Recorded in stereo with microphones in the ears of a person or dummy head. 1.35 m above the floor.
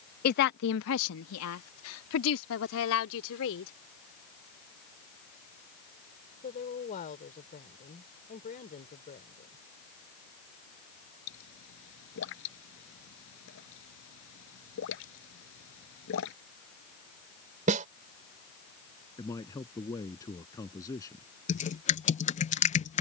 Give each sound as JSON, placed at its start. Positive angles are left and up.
{"t": 0.2, "sound": "a woman speaking", "side_deg": 50}
{"t": 6.4, "sound": "a woman speaking", "side_deg": 45}
{"t": 11.3, "sound": "a pop", "side_deg": 70}
{"t": 17.7, "sound": "a snare drum", "side_deg": -40}
{"t": 19.2, "sound": "a man speaking", "side_deg": 20}
{"t": 21.5, "sound": "typing on a keyboard", "side_deg": 35}